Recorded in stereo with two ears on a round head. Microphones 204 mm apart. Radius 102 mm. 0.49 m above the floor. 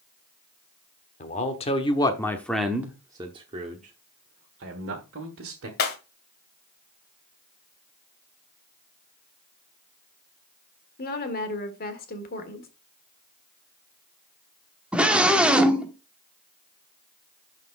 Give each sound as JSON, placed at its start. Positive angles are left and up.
{"t": 1.2, "sound": "a man speaking", "side_deg": 35, "distance_m": 1.3}
{"t": 5.8, "sound": "breaking glass", "side_deg": 45, "distance_m": 1.5}
{"t": 11.0, "sound": "a woman speaking", "side_deg": 40, "distance_m": 1.7}
{"t": 14.9, "sound": "a scream", "side_deg": -5, "distance_m": 1.0}